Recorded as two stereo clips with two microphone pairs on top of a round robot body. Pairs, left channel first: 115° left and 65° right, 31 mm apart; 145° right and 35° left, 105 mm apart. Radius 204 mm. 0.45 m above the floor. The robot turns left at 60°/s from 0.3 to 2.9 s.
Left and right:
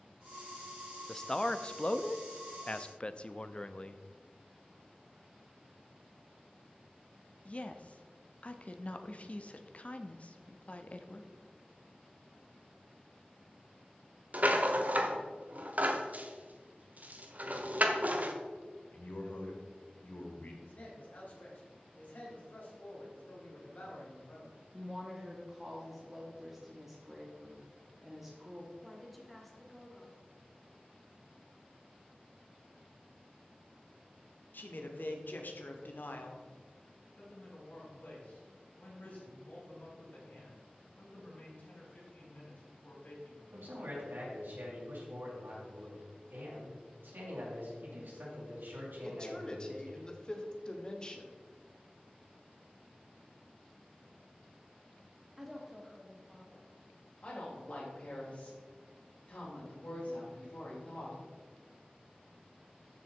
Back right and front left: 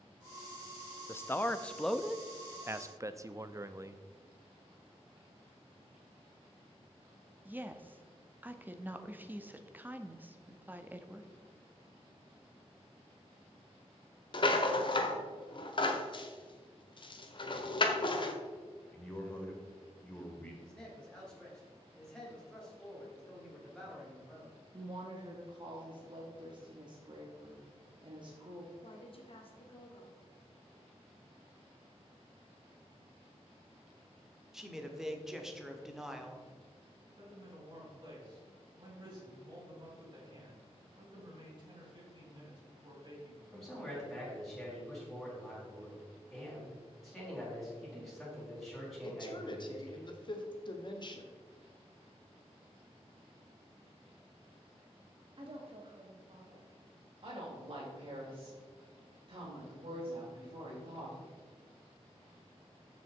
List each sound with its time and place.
1.1 s a man speaking: 170° right, 0.8 m; by 4.0 s 85° left, 0.8 m
7.5 s a woman speaking: 110° left, 1.1 m
14.3 s a rattle: 105° right, 1.1 m
18.9 s a man speaking: 140° left, 2.5 m
20.6 s a man speaking: 135° left, 4.5 m
24.7 s a woman speaking: 10° left, 1.8 m
28.8 s a woman speaking: 155° right, 2.5 m
34.5 s a man speaking: 125° left, 1.6 m
37.2 s a man speaking: 90° left, 3.5 m
43.5 s a man speaking: 55° right, 5 m
49.0 s a woman speaking: straight behind, 1.8 m
55.4 s a woman speaking: 15° left, 1.6 m
57.2 s a woman speaking: 75° left, 3.5 m